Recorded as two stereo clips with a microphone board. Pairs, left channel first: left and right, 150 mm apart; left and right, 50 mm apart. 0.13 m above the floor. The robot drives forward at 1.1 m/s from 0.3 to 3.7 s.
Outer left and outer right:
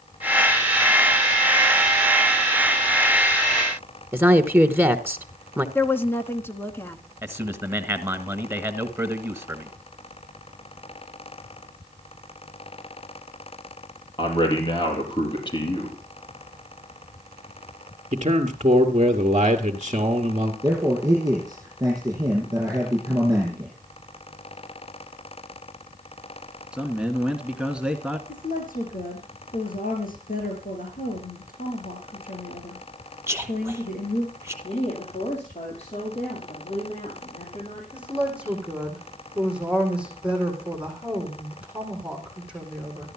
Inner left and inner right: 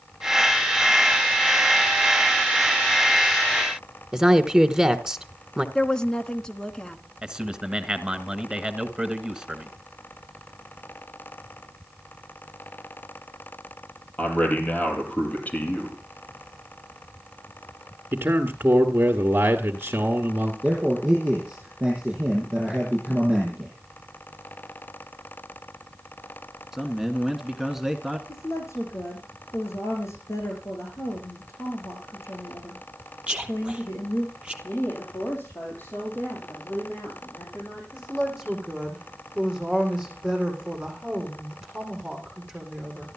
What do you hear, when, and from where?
4.1 s a woman speaking: 15° right (ahead or behind), 1.1 m
5.8 s a woman speaking: 15° left (ahead or behind), 1.1 m
7.2 s a man speaking: 20° right (ahead or behind), 1.2 m
14.2 s a man speaking: 35° left (ahead or behind), 4.5 m
18.1 s a man speaking: 45° right (ahead or behind), 1.5 m
20.6 s a man speaking: 25° right (ahead or behind), 5 m
26.7 s a man speaking: 5° right (ahead or behind), 1.1 m
28.3 s a woman speaking: 80° left, 6 m
33.3 s a man speaking: 20° right (ahead or behind), 3 m
34.6 s a woman speaking: 45° left (ahead or behind), 5.5 m
37.9 s a woman speaking: 5° right (ahead or behind), 7.5 m